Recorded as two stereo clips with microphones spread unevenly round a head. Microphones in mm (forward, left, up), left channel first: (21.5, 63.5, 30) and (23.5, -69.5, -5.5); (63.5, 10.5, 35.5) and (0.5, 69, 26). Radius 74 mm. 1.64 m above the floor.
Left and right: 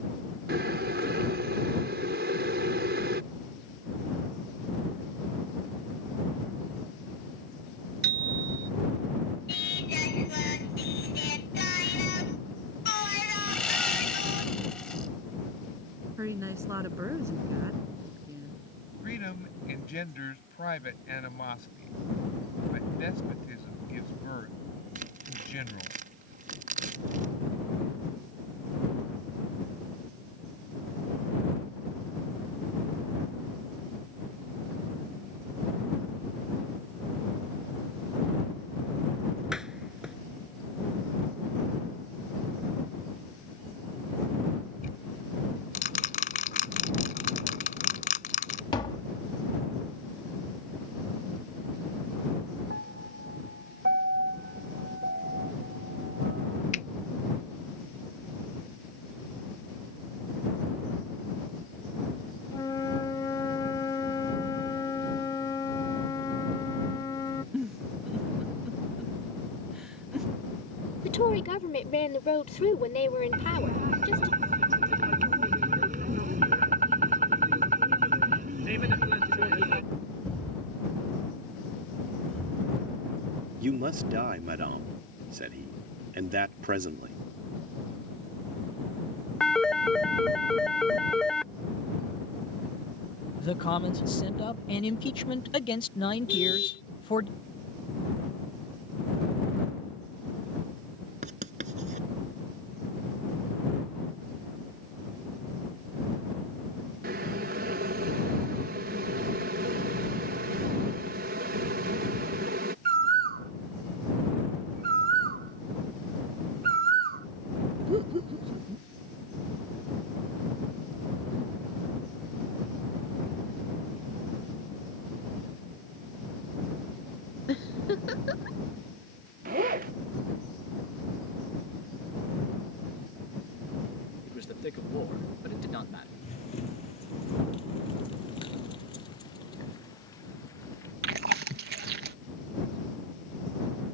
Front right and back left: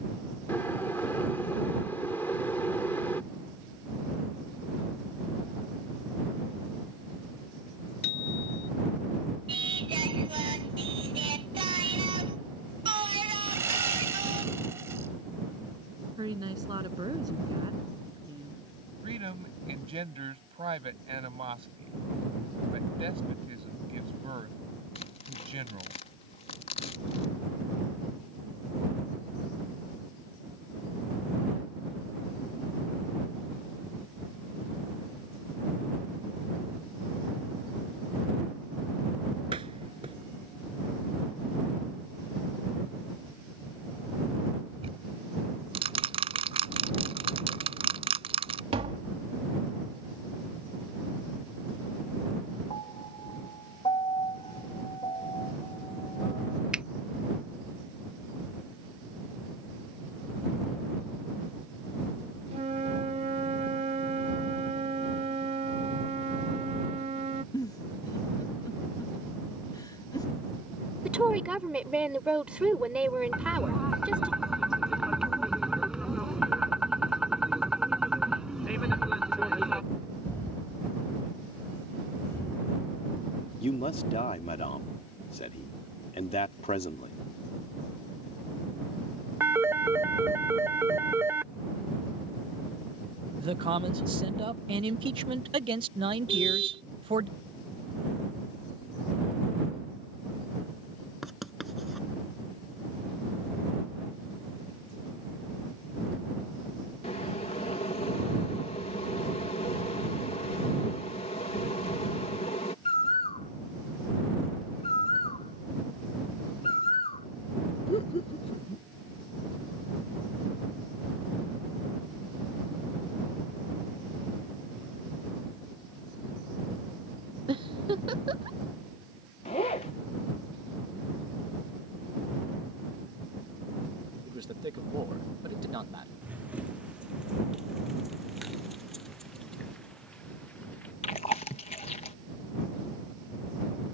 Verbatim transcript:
Pretty nice lot of birds we've got. Yeah. Freedom engenders private animosity, but despotism gives birth to general. The Tory government ran the road through when they were in power. Just to... You must die, madame, said he, and that presently. The Commons sent up an impeachment against nine peers for... It was the thick of war, but it did not matter.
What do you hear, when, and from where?
0.5 s boiling: 120° right
8.0 s a bicycle bell: 80° right
9.5 s singing: 120° left
13.5 s sawing: 110° left
16.2 s a woman speaking: 165° right
19.0 s a man speaking: 125° left
24.9 s tearing paper: 60° right
39.5 s a door slam: 175° right
44.8 s ticking: 130° left
48.7 s tapping: 140° left
52.7 s a piano: 90° right
56.7 s a finger snap: 55° left
62.5 s a flute: 150° left
67.5 s a giggle: straight ahead
71.0 s a woman speaking: 60° left
73.3 s tapping: 135° right
78.8 s breathing: 15° left
83.6 s a man speaking: 65° right
89.4 s a phone ringing: 100° left
93.4 s a man speaking: 130° left
96.3 s a car horn: 125° left
101.2 s writing: 135° right
107.0 s boiling: 80° right
112.8 s a bird: 80° right
117.9 s laughter: 40° right
127.5 s a giggle: 115° left
129.4 s a zipper: 60° right
134.2 s a man speaking: 100° left
136.2 s running footsteps: 65° left; by 140.9 s 25° left
141.0 s chewing: 80° right